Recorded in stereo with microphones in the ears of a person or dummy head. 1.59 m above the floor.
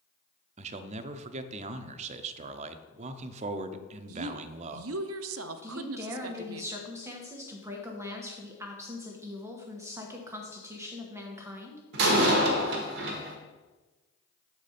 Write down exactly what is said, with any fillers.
I shall never forget the honor, said Starlight, walking forward and You, bowing low. you yourself Do couldn't you have dare, under suspected me these of. circumstances, to break a lance for the absence of evil from the psychic constitution of mankind?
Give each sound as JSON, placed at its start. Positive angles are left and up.
{"t": 0.6, "sound": "a man speaking", "side_deg": -35, "distance_m": 0.5}
{"t": 4.1, "sound": "a woman speaking", "side_deg": -80, "distance_m": 0.6}
{"t": 5.6, "sound": "a woman speaking", "side_deg": -10, "distance_m": 1.0}
{"t": 11.9, "sound": "a door slam", "side_deg": -65, "distance_m": 1.0}